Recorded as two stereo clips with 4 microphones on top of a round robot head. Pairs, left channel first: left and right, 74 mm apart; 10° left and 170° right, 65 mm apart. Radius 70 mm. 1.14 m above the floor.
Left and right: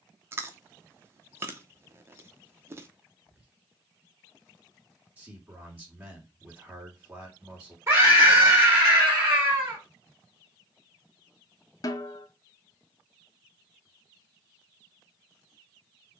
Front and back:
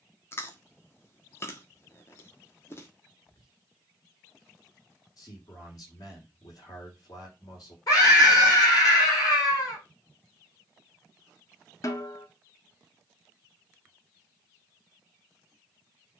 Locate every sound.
0.3 s chewing: 35° right, 1.1 m
3.3 s whispering: 25° right, 4.5 m
5.2 s a man speaking: 20° right, 3 m
7.9 s a scream: 35° right, 4 m
11.8 s a snare drum: 55° left, 1.1 m